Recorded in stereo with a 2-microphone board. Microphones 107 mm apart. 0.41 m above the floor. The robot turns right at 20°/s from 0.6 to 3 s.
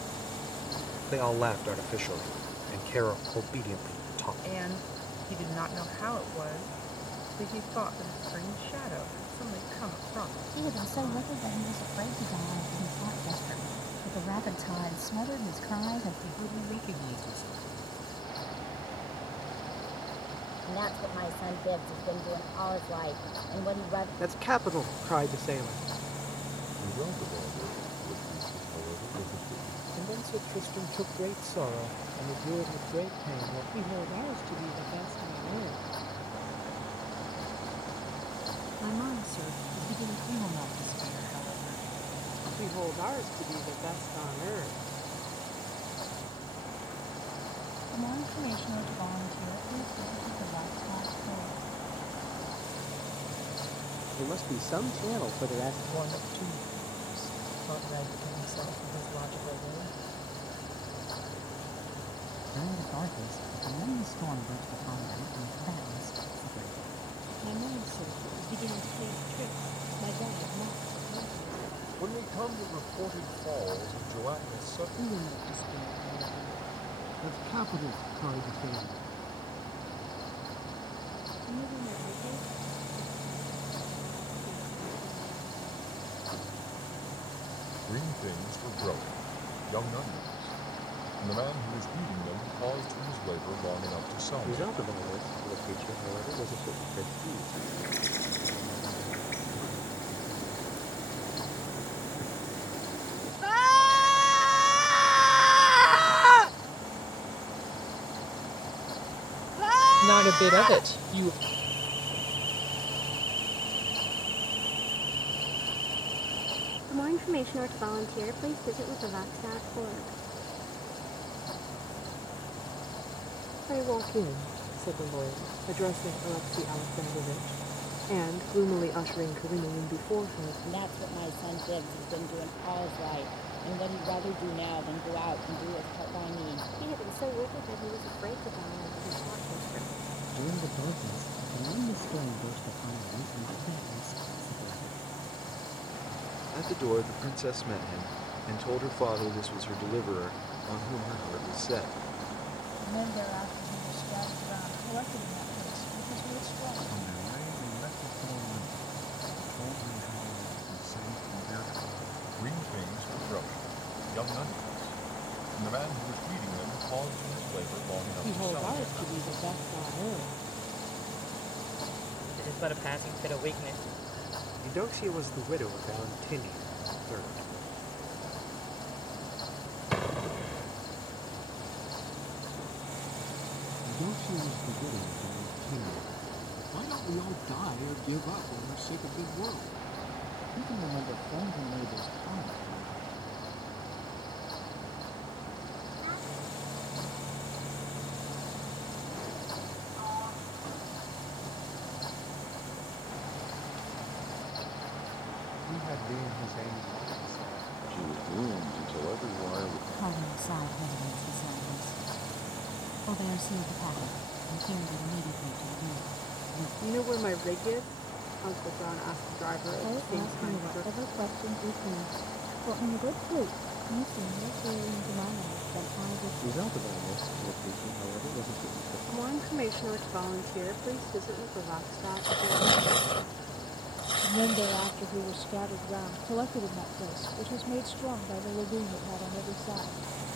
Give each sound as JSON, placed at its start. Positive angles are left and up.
{"t": 1.1, "sound": "a man speaking", "azimuth_deg": -10}
{"t": 4.4, "sound": "a woman speaking", "side_deg": 15}
{"t": 10.6, "sound": "a woman speaking", "side_deg": 35}
{"t": 16.2, "sound": "a man speaking", "side_deg": 60}
{"t": 20.7, "sound": "a woman speaking", "side_deg": 45}
{"t": 24.2, "sound": "a man speaking", "side_deg": 0}
{"t": 26.8, "sound": "a man speaking", "side_deg": -40}
{"t": 30.0, "sound": "a man speaking", "side_deg": -35}
{"t": 33.7, "sound": "a woman speaking", "side_deg": -65}
{"t": 38.8, "sound": "a woman speaking", "side_deg": -45}
{"t": 40.3, "sound": "a woman speaking", "side_deg": -15}
{"t": 42.6, "sound": "a woman speaking", "side_deg": -25}
{"t": 47.9, "sound": "a woman speaking", "side_deg": 55}
{"t": 54.2, "sound": "a man speaking", "side_deg": -10}
{"t": 55.9, "sound": "a woman speaking", "side_deg": 50}
{"t": 62.5, "sound": "a man speaking", "side_deg": 40}
{"t": 67.4, "sound": "a woman speaking", "side_deg": -75}
{"t": 72.0, "sound": "a man speaking", "side_deg": -40}
{"t": 75.0, "sound": "a woman speaking", "side_deg": 50}
{"t": 77.2, "sound": "a man speaking", "side_deg": -60}
{"t": 81.5, "sound": "a woman speaking", "side_deg": -80}
{"t": 87.9, "sound": "a man speaking", "side_deg": 40}
{"t": 94.4, "sound": "a man speaking", "side_deg": -5}
{"t": 97.5, "sound": "a bird", "side_deg": 20}
{"t": 103.4, "sound": "a shout", "side_deg": -5}
{"t": 110.0, "sound": "a woman speaking", "side_deg": -50}
{"t": 111.4, "sound": "an alarm", "side_deg": -50}
{"t": 116.9, "sound": "a woman speaking", "side_deg": -15}
{"t": 123.7, "sound": "a woman speaking", "side_deg": 25}
{"t": 130.6, "sound": "a woman speaking", "side_deg": 55}
{"t": 136.8, "sound": "a woman speaking", "side_deg": 20}
{"t": 140.3, "sound": "a man speaking", "side_deg": 75}
{"t": 146.5, "sound": "a man speaking", "side_deg": 10}
{"t": 152.8, "sound": "a woman speaking", "side_deg": 40}
{"t": 156.9, "sound": "a man speaking", "side_deg": 35}
{"t": 162.4, "sound": "a man speaking", "side_deg": 15}
{"t": 168.2, "sound": "a woman speaking", "side_deg": 10}
{"t": 172.4, "sound": "a man speaking", "side_deg": 15}
{"t": 174.6, "sound": "a man speaking", "side_deg": -20}
{"t": 179.9, "sound": "an explosion", "side_deg": 5}
{"t": 183.8, "sound": "a man speaking", "side_deg": -70}
{"t": 186.7, "sound": "a man speaking", "side_deg": 65}
{"t": 190.6, "sound": "a man speaking", "side_deg": -55}
{"t": 196.0, "sound": "a child speaking", "side_deg": -60}
{"t": 200.0, "sound": "a sliding door", "side_deg": -55}
{"t": 205.7, "sound": "a man speaking", "side_deg": 10}
{"t": 207.9, "sound": "a man speaking", "side_deg": 0}
{"t": 209.9, "sound": "a woman speaking", "side_deg": 50}
{"t": 216.8, "sound": "a woman speaking", "side_deg": 25}
{"t": 219.8, "sound": "a woman speaking", "side_deg": -45}
{"t": 226.4, "sound": "a man speaking", "side_deg": 5}
{"t": 229.1, "sound": "a woman speaking", "side_deg": -25}
{"t": 232.0, "sound": "tearing paper", "side_deg": 55}
{"t": 234.2, "sound": "a woman speaking", "side_deg": 0}